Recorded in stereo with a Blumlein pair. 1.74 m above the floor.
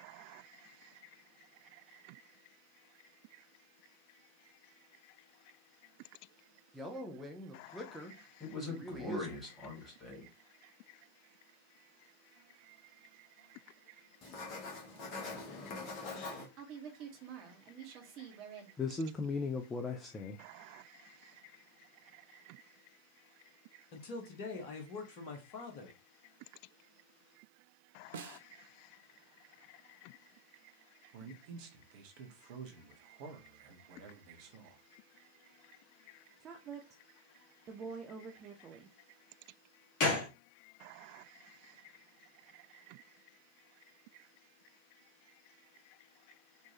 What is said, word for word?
Yellow Wing, the flicker. It was a really glorious is. August day. I'll be with you tomorrow, and we shall see wherein. This is the meaning of what I say. Until today, I have worked for my father. For an instant, they stood frozen with horror at whatever they saw. Trot looked, the boy over carefully.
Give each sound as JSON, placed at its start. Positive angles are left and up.
{"t": 6.7, "sound": "a man speaking", "azimuth_deg": 0, "distance_m": 1.2}
{"t": 8.4, "sound": "a man speaking", "azimuth_deg": 10, "distance_m": 2.5}
{"t": 14.2, "sound": "writing", "azimuth_deg": 35, "distance_m": 1.4}
{"t": 16.6, "sound": "a woman speaking", "azimuth_deg": -40, "distance_m": 1.5}
{"t": 18.8, "sound": "a man speaking", "azimuth_deg": 15, "distance_m": 0.5}
{"t": 23.9, "sound": "a man speaking", "azimuth_deg": 45, "distance_m": 1.3}
{"t": 28.1, "sound": "a snare drum", "azimuth_deg": -60, "distance_m": 0.5}
{"t": 31.1, "sound": "a man speaking", "azimuth_deg": -50, "distance_m": 1.2}
{"t": 36.4, "sound": "a woman speaking", "azimuth_deg": -30, "distance_m": 0.6}
{"t": 40.0, "sound": "a gunshot", "azimuth_deg": 35, "distance_m": 1.9}